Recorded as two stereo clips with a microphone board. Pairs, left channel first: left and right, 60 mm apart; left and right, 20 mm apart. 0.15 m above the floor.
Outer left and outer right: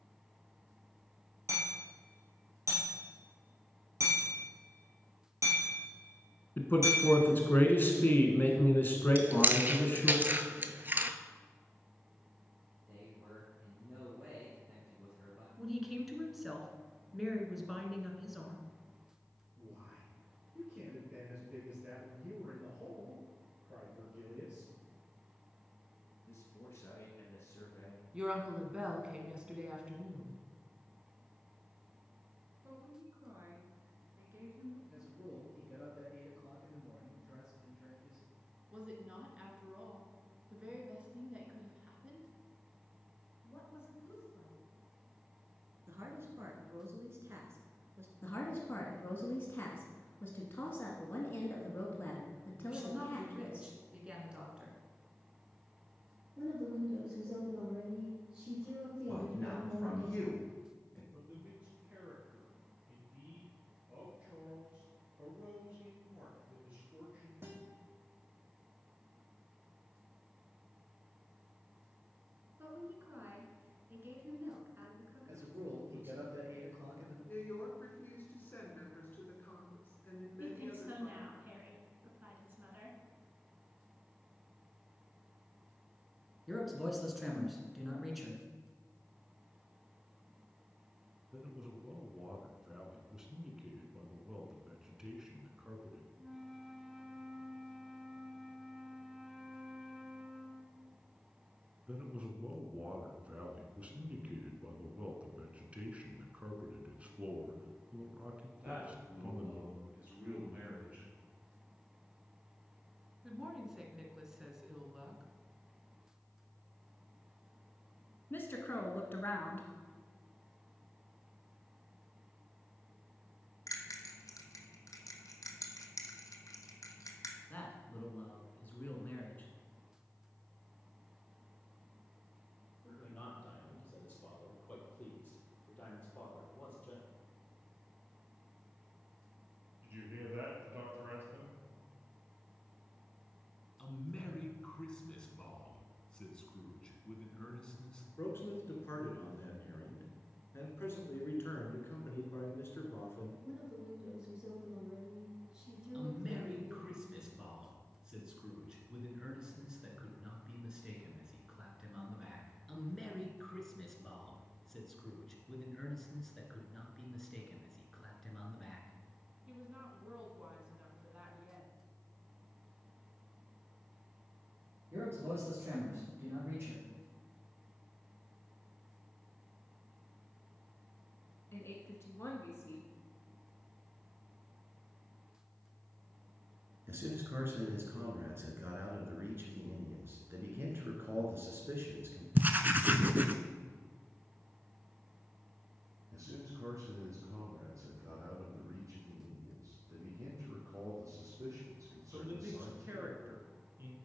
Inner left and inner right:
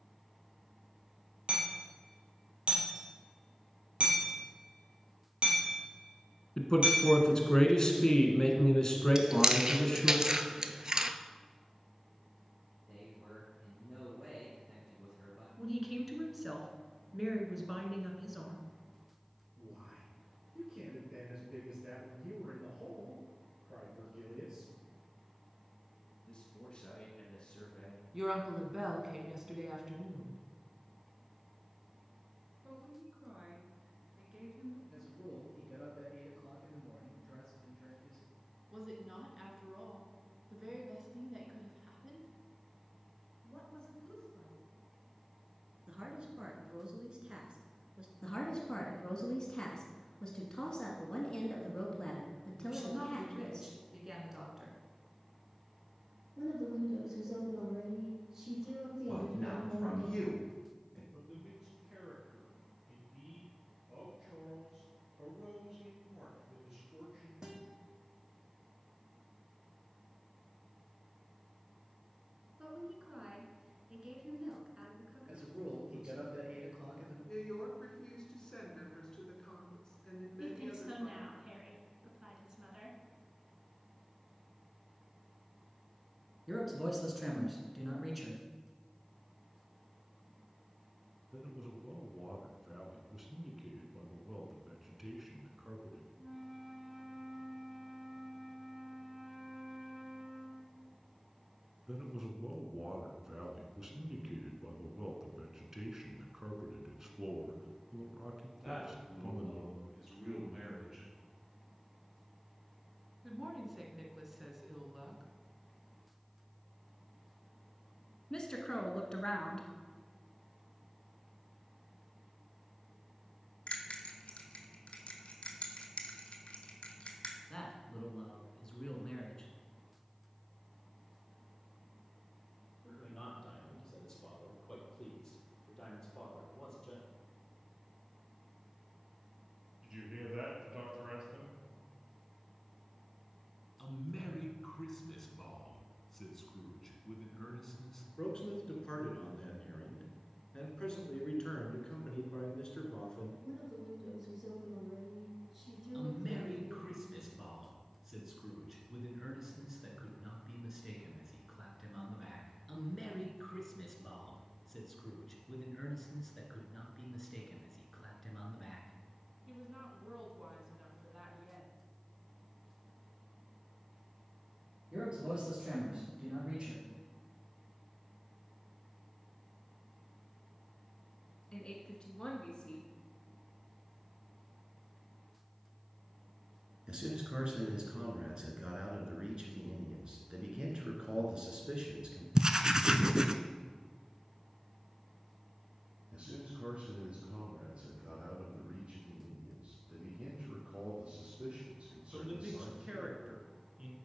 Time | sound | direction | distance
1.5 | hammering | 60° right (ahead or behind) | 3 m
6.6 | a man speaking | 35° left (ahead or behind) | 1.2 m
9.2 | chewing | 35° right (ahead or behind) | 0.5 m
12.9 | a man speaking | 30° right (ahead or behind) | 3 m
15.6 | a woman speaking | 5° right (ahead or behind) | 1.5 m
19.6 | a man speaking | 25° right (ahead or behind) | 3.5 m
26.3 | a man speaking | 35° left (ahead or behind) | 1.4 m
28.1 | a woman speaking | 20° right (ahead or behind) | 1.1 m
32.6 | a woman speaking | 45° right (ahead or behind) | 2 m
34.9 | a man speaking | 10° right (ahead or behind) | 2.5 m
38.7 | a woman speaking | 20° right (ahead or behind) | 1.9 m
43.4 | a woman speaking | 45° left (ahead or behind) | 2 m
45.9 | a woman speaking | 50° right (ahead or behind) | 1.5 m
48.2 | a woman speaking | 35° left (ahead or behind) | 1.6 m
52.6 | a woman speaking | 20° right (ahead or behind) | 1.8 m
56.4 | a woman speaking | 15° right (ahead or behind) | 3 m
59.1 | a man speaking | 15° left (ahead or behind) | 2 m
61.1 | a man speaking | 25° right (ahead or behind) | 2 m
67.4 | a guitar | 40° right (ahead or behind) | 1.8 m
72.6 | a woman speaking | 40° right (ahead or behind) | 2 m
75.3 | a man speaking | 60° right (ahead or behind) | 2.5 m
77.3 | a woman speaking | 35° left (ahead or behind) | 2 m
80.4 | a woman speaking | 35° right (ahead or behind) | 2.0 m
86.5 | a man speaking | 5° right (ahead or behind) | 1.8 m
91.3 | a man speaking | 10° right (ahead or behind) | 1.2 m
96.2 | a flute | 5° right (ahead or behind) | 0.5 m
101.9 | a man speaking | 25° right (ahead or behind) | 1.3 m
108.6 | a man speaking | 25° right (ahead or behind) | 3 m
113.2 | a woman speaking | 10° right (ahead or behind) | 1.3 m
118.3 | a woman speaking | 35° left (ahead or behind) | 1.3 m
123.7 | a bell | 75° left (ahead or behind) | 0.9 m
127.5 | a man speaking | 30° left (ahead or behind) | 1.8 m
132.8 | a man speaking | 25° left (ahead or behind) | 3.5 m
139.8 | a man speaking | 40° right (ahead or behind) | 3 m
143.8 | a man speaking | 15° left (ahead or behind) | 1.4 m
148.2 | a man speaking | 45° left (ahead or behind) | 1.8 m
153.4 | a woman speaking | 15° right (ahead or behind) | 2.5 m
155.9 | a man speaking | 15° right (ahead or behind) | 2 m
162.7 | a man speaking | 5° left (ahead or behind) | 1.7 m
169.5 | a woman speaking | 20° right (ahead or behind) | 1.6 m
174.9 | a man speaking | 40° right (ahead or behind) | 3 m
181.5 | a woman speaking | 45° left (ahead or behind) | 1.4 m
186.9 | a man speaking | 45° right (ahead or behind) | 2.0 m
192.3 | writing | 35° right (ahead or behind) | 0.5 m
196.1 | a man speaking | 60° right (ahead or behind) | 2.5 m
202.1 | a man speaking | 45° right (ahead or behind) | 1.8 m